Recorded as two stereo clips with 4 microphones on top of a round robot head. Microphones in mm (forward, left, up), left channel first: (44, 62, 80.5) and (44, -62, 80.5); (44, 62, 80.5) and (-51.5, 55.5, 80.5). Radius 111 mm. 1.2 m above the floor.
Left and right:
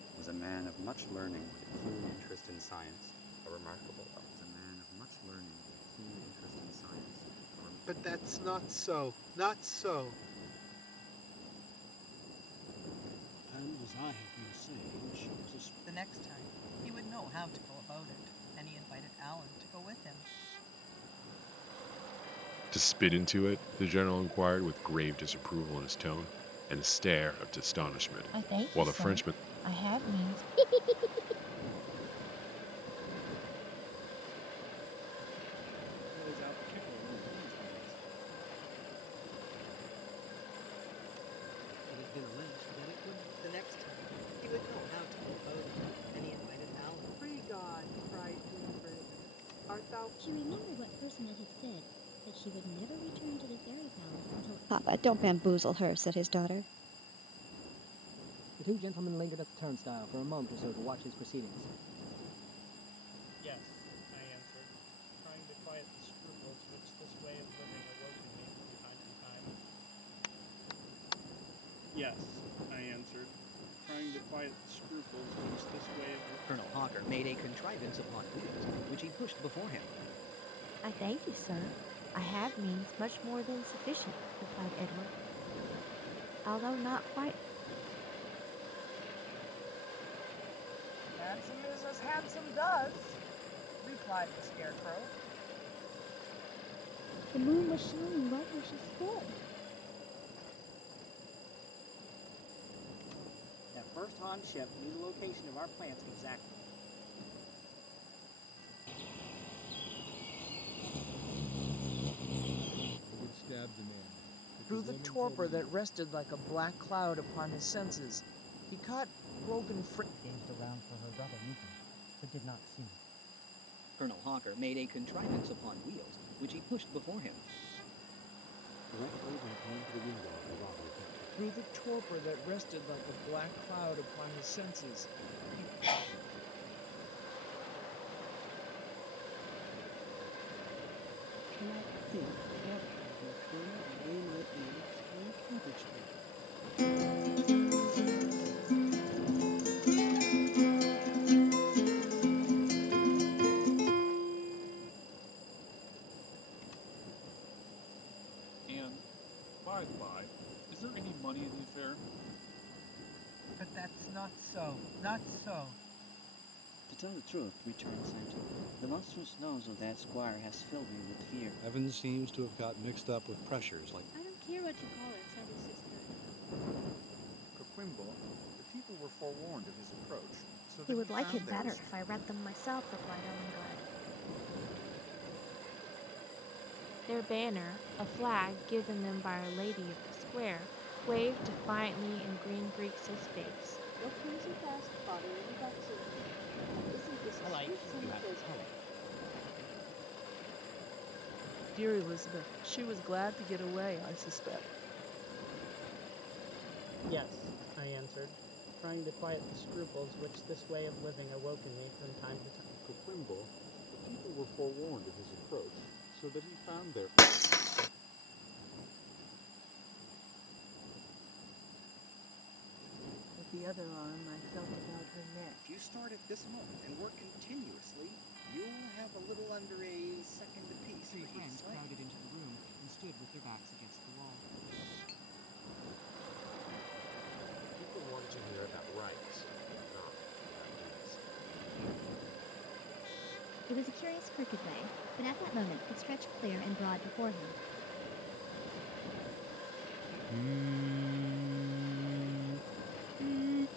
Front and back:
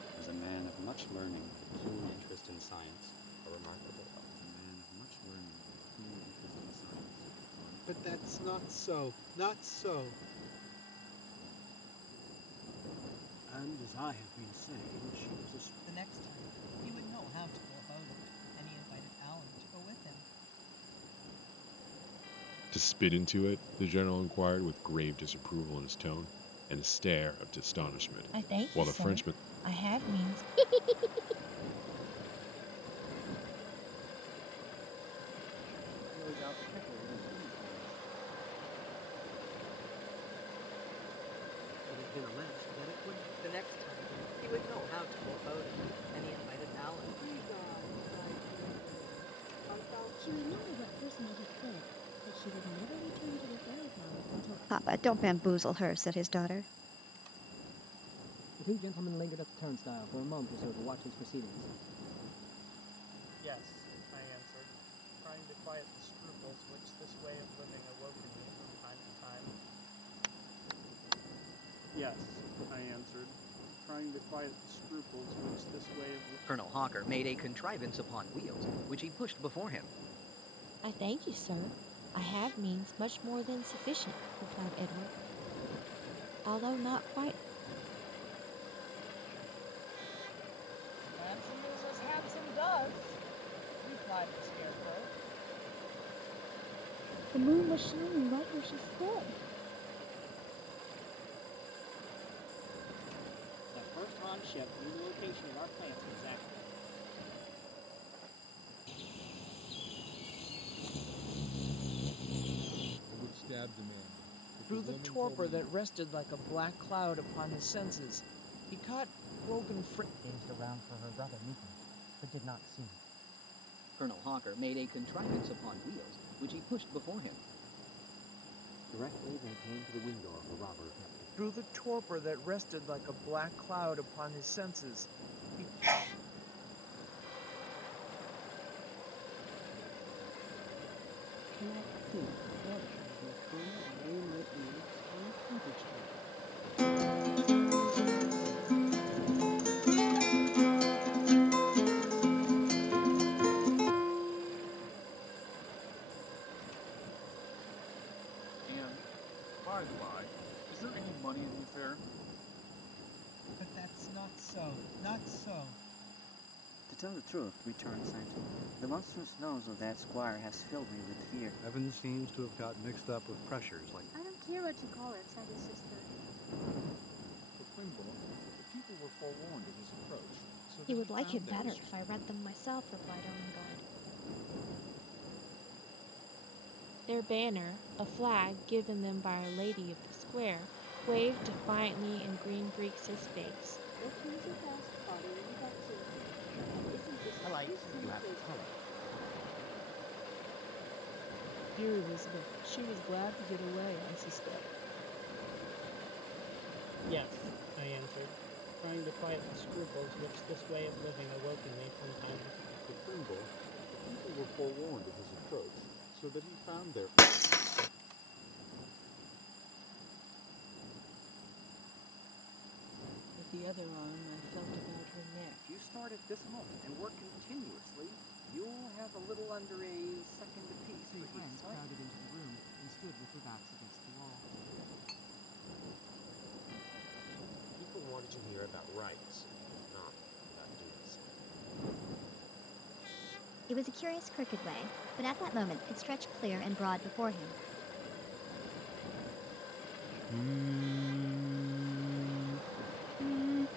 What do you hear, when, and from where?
0.2 s a man speaking: 20° left
4.3 s a man speaking: 25° right
7.9 s a man speaking: 5° right
13.5 s a man speaking: 70° left
15.9 s a woman speaking: 5° right
22.7 s a man speaking: straight ahead
28.3 s a woman speaking: 150° right
30.6 s a giggle: 90° left
36.1 s a man speaking: 110° right
41.9 s a man speaking: 115° left
43.4 s a woman speaking: 80° left
47.2 s a woman speaking: 15° left
50.2 s a woman speaking: 45° left
54.7 s a woman speaking: 95° right
58.6 s a man speaking: 40° right
63.4 s a man speaking: 135° left
70.2 s a clap: 145° left
71.9 s a man speaking: 120° right
76.5 s a man speaking: 85° left
80.8 s a woman speaking: 165° right
91.2 s a woman speaking: 20° left
97.3 s a woman speaking: 150° left
103.7 s a man speaking: 30° left
108.9 s a bird: 15° left
113.1 s a man speaking: 150° left
114.7 s a woman speaking: 30° left
120.1 s a man speaking: 145° left
124.0 s a man speaking: 130° right
128.9 s a man speaking: 60° left
131.4 s a woman speaking: 120° left
135.8 s a sneeze: 125° left
141.5 s a woman speaking: 135° right
146.8 s a guitar: 85° left
152.9 s a piano: 100° right
158.7 s a man speaking: 50° left
163.6 s a man speaking: 15° right
166.9 s a man speaking: 65° left
171.6 s a man speaking: 65° right
174.1 s a woman speaking: 130° left
177.4 s a man speaking: 25° right
180.9 s a woman speaking: 20° left
187.1 s a woman speaking: straight behind
194.0 s a woman speaking: 30° right
197.4 s a man speaking: 55° left
201.8 s a woman speaking: 5° right
207.1 s a man speaking: 150° right
212.7 s a man speaking: 40° left
217.2 s breaking glass: 40° left
223.4 s a woman speaking: 160° right
225.7 s a man speaking: 100° right
231.0 s a woman speaking: 55° right
235.1 s a clink: 90° left
237.8 s a man speaking: 40° left
243.7 s a woman speaking: 90° left
250.3 s singing: 85° right